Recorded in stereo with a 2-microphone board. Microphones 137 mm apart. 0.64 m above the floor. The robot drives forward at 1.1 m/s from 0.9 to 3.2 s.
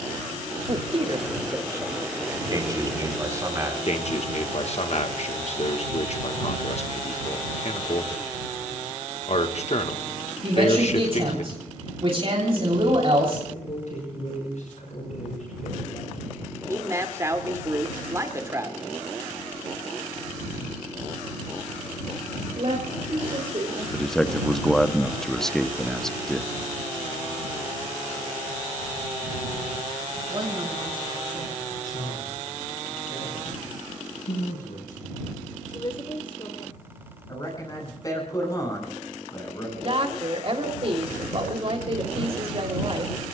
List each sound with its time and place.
0.7 s a man speaking: 40° right (ahead or behind), 1.2 m; by 2.0 s 25° right (ahead or behind), 2 m
2.5 s a man speaking: 30° right (ahead or behind), 3 m; by 3.8 s 25° right (ahead or behind), 3.5 m
3.9 s a man speaking: 50° left (ahead or behind), 1.2 m
10.4 s a man speaking: 45° right (ahead or behind), 3 m
13.5 s a man speaking: 65° left (ahead or behind), 5 m
16.7 s a man speaking: 20° right (ahead or behind), 1.8 m
22.6 s a woman speaking: 55° right (ahead or behind), 3 m
23.9 s a man speaking: 5° left (ahead or behind), 0.6 m
30.3 s a woman speaking: 35° right (ahead or behind), 7 m
31.7 s a man speaking: 85° left, 10 m
35.7 s a woman speaking: 35° left (ahead or behind), 1.9 m
37.3 s a man speaking: 25° left (ahead or behind), 8 m
39.8 s a woman speaking: 45° right (ahead or behind), 2.5 m